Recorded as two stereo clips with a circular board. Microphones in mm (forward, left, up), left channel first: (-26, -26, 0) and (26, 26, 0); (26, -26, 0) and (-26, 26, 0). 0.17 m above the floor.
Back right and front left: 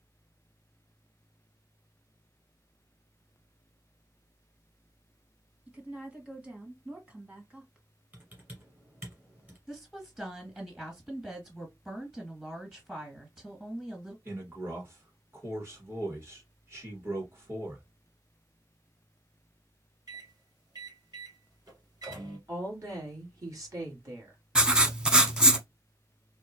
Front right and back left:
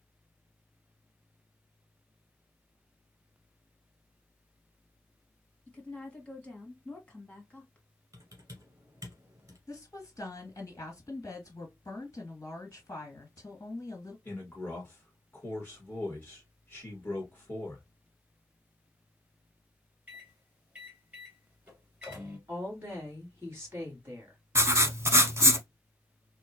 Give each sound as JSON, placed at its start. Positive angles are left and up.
{"t": 5.7, "sound": "a woman speaking", "azimuth_deg": 0, "distance_m": 1.2}
{"t": 8.1, "sound": "typing on a keyboard", "azimuth_deg": 105, "distance_m": 1.5}
{"t": 9.7, "sound": "a woman speaking", "azimuth_deg": -35, "distance_m": 2.0}
{"t": 14.2, "sound": "a man speaking", "azimuth_deg": 5, "distance_m": 1.5}
{"t": 20.1, "sound": "a microwave", "azimuth_deg": 70, "distance_m": 3.0}
{"t": 22.5, "sound": "a woman speaking", "azimuth_deg": 80, "distance_m": 2.5}
{"t": 24.6, "sound": "writing", "azimuth_deg": 115, "distance_m": 0.6}